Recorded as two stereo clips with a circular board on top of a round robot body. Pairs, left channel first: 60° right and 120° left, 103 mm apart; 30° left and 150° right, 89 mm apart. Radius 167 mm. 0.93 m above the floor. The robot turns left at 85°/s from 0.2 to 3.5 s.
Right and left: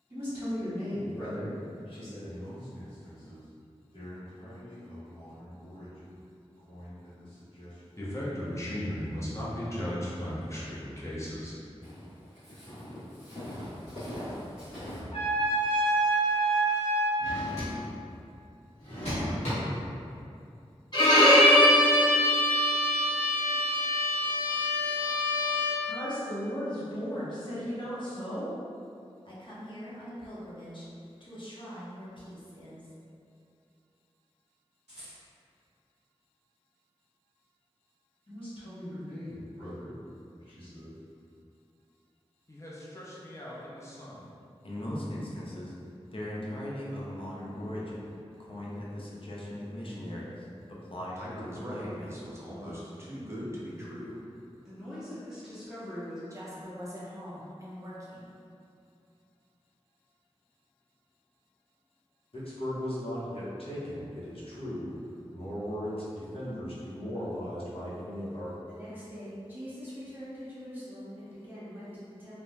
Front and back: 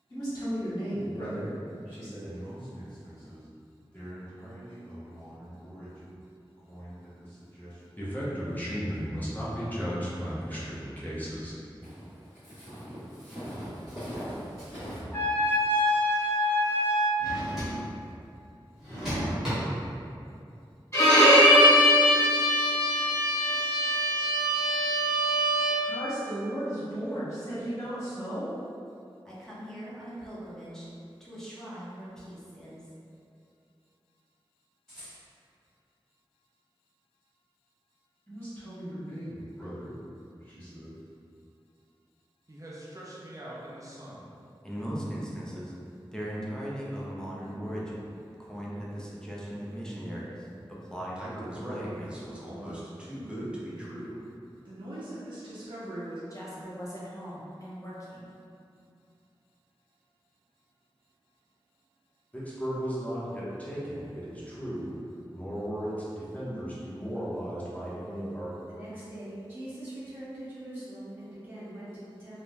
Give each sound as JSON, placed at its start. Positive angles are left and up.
{"t": 0.1, "sound": "a man speaking", "azimuth_deg": 75, "distance_m": 1.0}
{"t": 2.2, "sound": "a man speaking", "azimuth_deg": 75, "distance_m": 1.0}
{"t": 8.0, "sound": "a man speaking", "azimuth_deg": -25, "distance_m": 0.9}
{"t": 11.8, "sound": "footsteps", "azimuth_deg": -100, "distance_m": 1.4}
{"t": 15.1, "sound": "a trumpet", "azimuth_deg": -35, "distance_m": 0.7}
{"t": 17.2, "sound": "a drawer", "azimuth_deg": -65, "distance_m": 1.0}
{"t": 20.9, "sound": "a violin", "azimuth_deg": -25, "distance_m": 1.7}
{"t": 25.8, "sound": "a woman speaking", "azimuth_deg": -20, "distance_m": 1.6}
{"t": 29.2, "sound": "a woman speaking", "azimuth_deg": -50, "distance_m": 1.0}
{"t": 34.9, "sound": "a rattle", "azimuth_deg": 120, "distance_m": 0.8}
{"t": 38.3, "sound": "a man speaking", "azimuth_deg": -30, "distance_m": 1.5}
{"t": 42.5, "sound": "a man speaking", "azimuth_deg": -110, "distance_m": 0.6}
{"t": 44.6, "sound": "a man speaking", "azimuth_deg": -50, "distance_m": 0.7}
{"t": 51.1, "sound": "a man speaking", "azimuth_deg": 145, "distance_m": 0.9}
{"t": 54.6, "sound": "a woman speaking", "azimuth_deg": -155, "distance_m": 0.7}
{"t": 56.3, "sound": "a woman speaking", "azimuth_deg": 70, "distance_m": 0.9}
{"t": 62.3, "sound": "a man speaking", "azimuth_deg": -45, "distance_m": 0.9}
{"t": 68.7, "sound": "a woman speaking", "azimuth_deg": 170, "distance_m": 0.9}